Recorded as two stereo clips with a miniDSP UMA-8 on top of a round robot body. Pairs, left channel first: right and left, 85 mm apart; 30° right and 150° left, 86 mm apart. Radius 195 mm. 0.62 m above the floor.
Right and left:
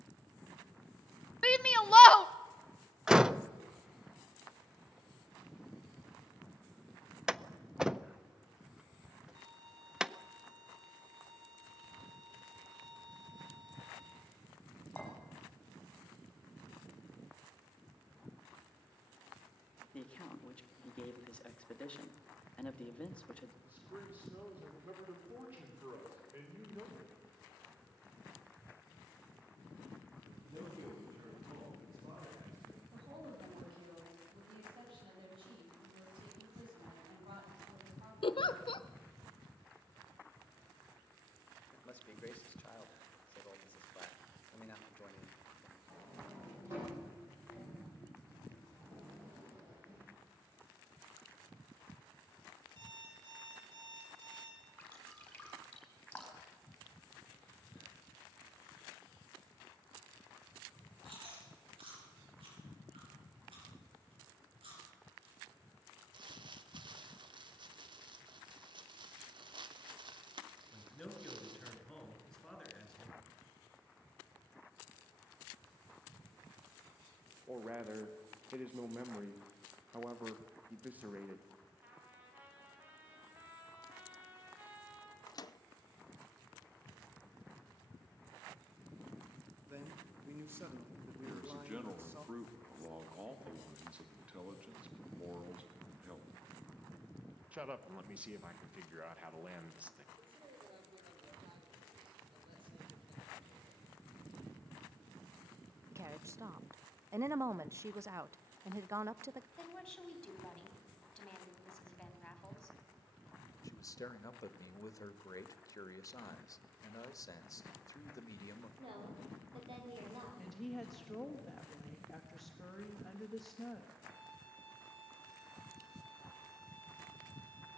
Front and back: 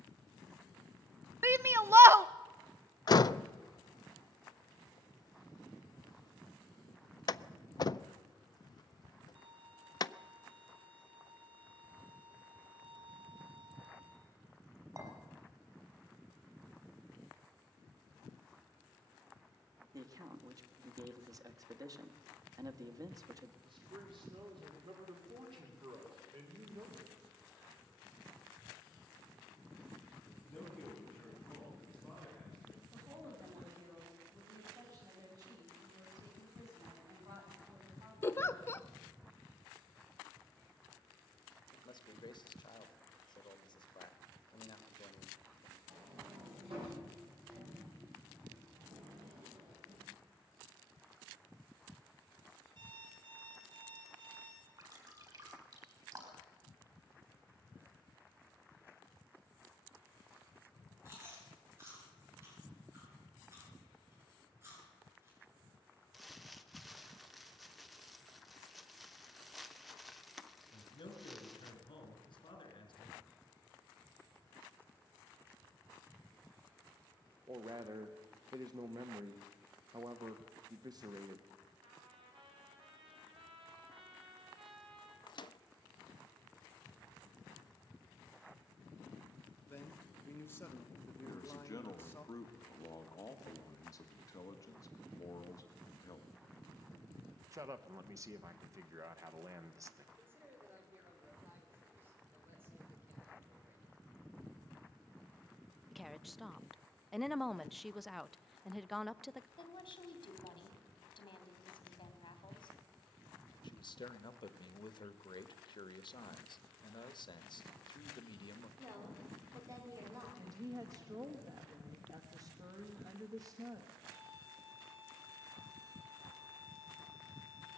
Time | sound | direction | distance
1.4 | a shout | 165° right | 0.6 m
3.1 | a door slam | 10° left | 0.5 m
9.3 | a violin | 130° left | 1.6 m
15.0 | a clink | 160° right | 5 m
19.9 | a man speaking | 165° right | 1.4 m
23.6 | a man speaking | 155° left | 3 m
30.2 | a man speaking | 65° left | 7 m
32.9 | a woman speaking | 105° left | 7.5 m
38.2 | a giggle | 90° right | 0.9 m
41.7 | a man speaking | 20° right | 1.7 m
45.9 | a sliding door | 145° left | 9.5 m
52.8 | an alarm clock | 120° left | 8 m
54.8 | dripping | 165° right | 4.5 m
61.0 | chewing | 90° left | 7 m
66.1 | crumpling | 60° left | 0.7 m
70.7 | a man speaking | 5° right | 4.5 m
77.5 | a man speaking | 155° left | 1.4 m
81.8 | a trumpet | 155° left | 4 m
85.3 | a microwave | 55° right | 0.5 m
89.7 | a man speaking | 30° left | 1.8 m
91.2 | a man speaking | 15° left | 1.6 m
97.5 | a man speaking | 155° left | 1.3 m
100.2 | a man speaking | 85° left | 4 m
105.9 | a woman speaking | 60° left | 0.6 m
109.6 | a woman speaking | 10° right | 2.5 m
113.6 | a man speaking | 45° right | 1.2 m
118.8 | a woman speaking | 95° left | 3 m
120.4 | a woman speaking | straight behind | 1.7 m
124.1 | a violin | 95° left | 4 m